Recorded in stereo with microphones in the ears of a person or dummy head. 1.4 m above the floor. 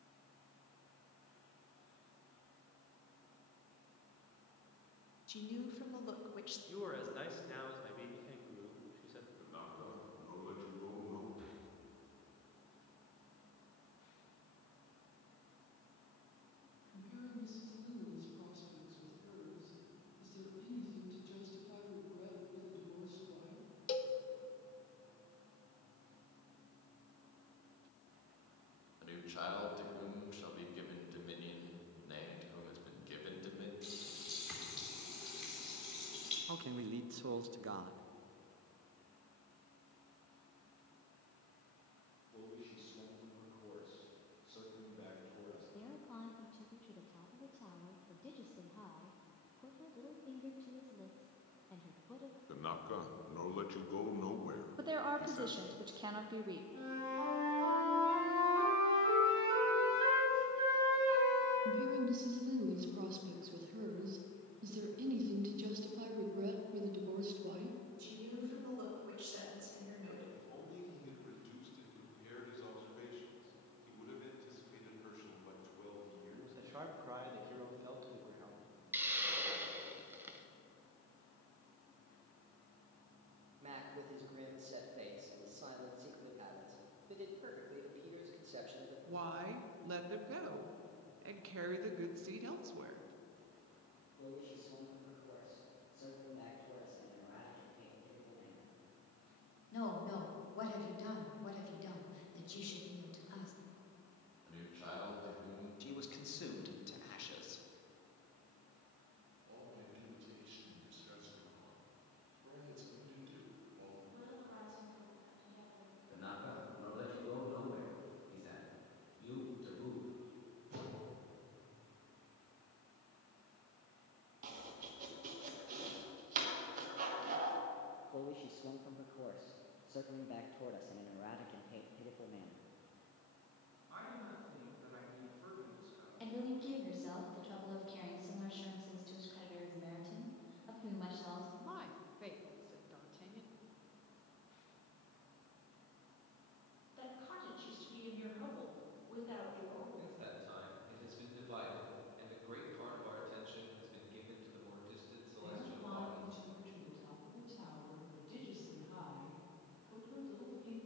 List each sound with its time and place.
5.3 s a woman speaking: 55° left (ahead or behind), 1.1 m
6.7 s a man speaking: 5° left (ahead or behind), 1.7 m
9.4 s a man speaking: 70° left (ahead or behind), 3.5 m
11.4 s breathing: 5° right (ahead or behind), 0.7 m
16.9 s a woman speaking: 55° left (ahead or behind), 2.5 m
23.9 s a cowbell: 30° left (ahead or behind), 0.8 m
29.0 s a man speaking: 80° left, 1.8 m
33.8 s a running tap: centre (ahead or behind), 2.5 m
36.5 s a man speaking: 65° right (ahead or behind), 0.6 m
42.3 s a man speaking: 30° left (ahead or behind), 2.5 m
45.7 s a woman speaking: 10° left (ahead or behind), 0.8 m
52.5 s a man speaking: 75° left (ahead or behind), 1.1 m
54.8 s a woman speaking: 20° right (ahead or behind), 0.6 m
56.7 s a flute: 30° right (ahead or behind), 3.5 m
61.6 s a woman speaking: 50° right (ahead or behind), 1.1 m
68.0 s a woman speaking: 65° right (ahead or behind), 4.5 m
70.3 s a man speaking: 65° left (ahead or behind), 3 m
76.3 s a man speaking: 15° right (ahead or behind), 1.3 m
78.9 s a hiss: 10° right (ahead or behind), 0.9 m
83.6 s a man speaking: 35° right (ahead or behind), 1.4 m
89.1 s a woman speaking: 70° right (ahead or behind), 0.6 m
94.2 s a man speaking: 70° left (ahead or behind), 3 m
99.7 s a woman speaking: 75° left (ahead or behind), 2.5 m
104.5 s a man speaking: 5° left (ahead or behind), 3.5 m
105.8 s a man speaking: 65° left (ahead or behind), 1.9 m
109.5 s a man speaking: 65° right (ahead or behind), 3 m
114.1 s a woman speaking: 60° right (ahead or behind), 2.5 m
116.1 s a man speaking: 65° left (ahead or behind), 3.5 m
120.7 s a whoosh: 50° right (ahead or behind), 2.5 m
124.4 s chopping: 45° right (ahead or behind), 1.2 m
128.1 s a man speaking: 45° left (ahead or behind), 0.6 m
133.9 s a man speaking: 75° right (ahead or behind), 3 m
136.2 s a woman speaking: centre (ahead or behind), 1.7 m
141.6 s a woman speaking: 5° right (ahead or behind), 1.2 m
147.0 s a woman speaking: 25° left (ahead or behind), 3 m
150.0 s a man speaking: 40° right (ahead or behind), 3 m
155.4 s a woman speaking: 35° left (ahead or behind), 4.5 m